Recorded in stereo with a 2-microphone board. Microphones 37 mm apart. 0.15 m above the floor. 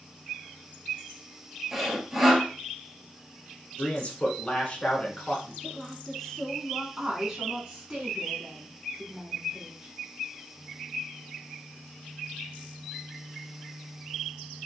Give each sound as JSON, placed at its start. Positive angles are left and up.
{"t": 1.7, "sound": "sawing", "side_deg": -10, "distance_m": 0.9}
{"t": 3.8, "sound": "a man speaking", "side_deg": 35, "distance_m": 1.2}
{"t": 5.6, "sound": "a woman speaking", "side_deg": 15, "distance_m": 1.3}
{"t": 7.0, "sound": "a woman speaking", "side_deg": -25, "distance_m": 1.1}